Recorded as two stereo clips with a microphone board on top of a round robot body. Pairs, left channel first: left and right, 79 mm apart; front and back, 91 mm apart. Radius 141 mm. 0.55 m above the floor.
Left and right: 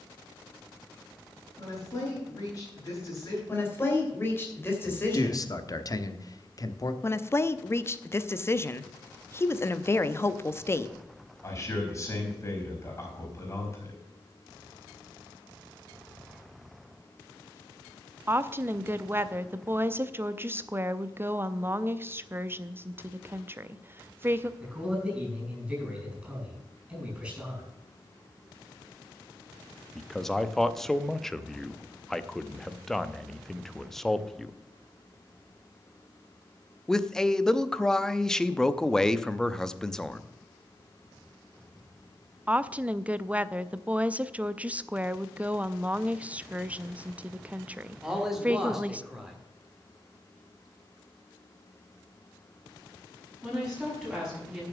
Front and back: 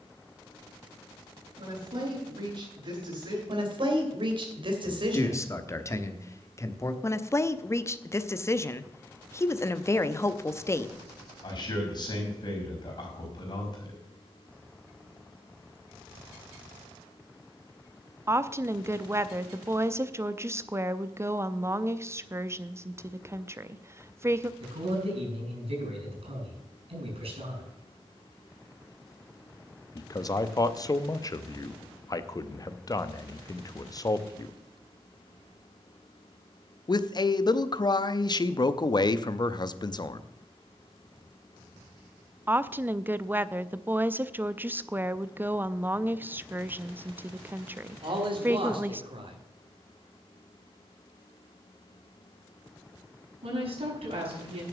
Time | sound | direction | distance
1.6 | a woman speaking | 140° left | 6.5 m
3.5 | a woman speaking | 155° left | 3 m
4.8 | a man speaking | 55° left | 1.2 m
7.0 | a woman speaking | 45° left | 0.8 m
11.4 | a man speaking | 40° left | 4.5 m
18.3 | a woman speaking | 135° right | 0.8 m
24.6 | a man speaking | 170° right | 6.5 m
29.9 | a man speaking | 5° left | 0.9 m
36.9 | a man speaking | 10° left | 0.8 m
42.5 | a woman speaking | 140° right | 0.6 m
48.0 | a man speaking | 175° right | 3 m
53.4 | a woman speaking | straight behind | 6.5 m